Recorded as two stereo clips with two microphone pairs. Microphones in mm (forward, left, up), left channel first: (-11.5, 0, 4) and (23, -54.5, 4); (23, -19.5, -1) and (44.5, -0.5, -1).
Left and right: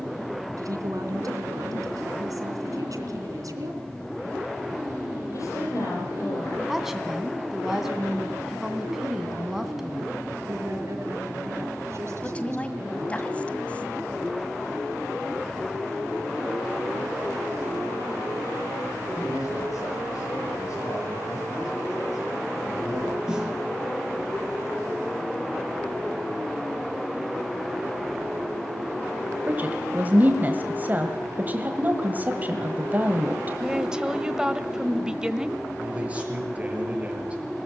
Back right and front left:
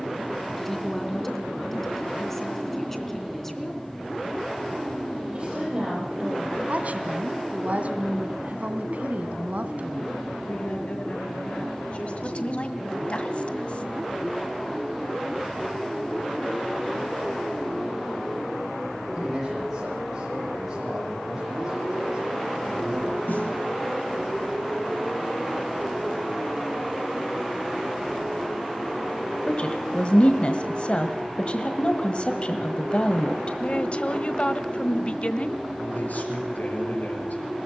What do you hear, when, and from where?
0.6 s a woman speaking: 60° right, 3 m
5.3 s a woman speaking: 95° left, 8.5 m
6.7 s a woman speaking: 25° left, 2 m
10.4 s a woman speaking: 100° right, 5.5 m
12.2 s a woman speaking: 175° right, 1.9 m
19.1 s a man speaking: 130° left, 8.5 m
23.3 s a snare drum: 135° right, 4.5 m
29.5 s a woman speaking: 105° right, 1.7 m
33.6 s a woman speaking: 130° right, 1.1 m
35.8 s a man speaking: 125° right, 5.5 m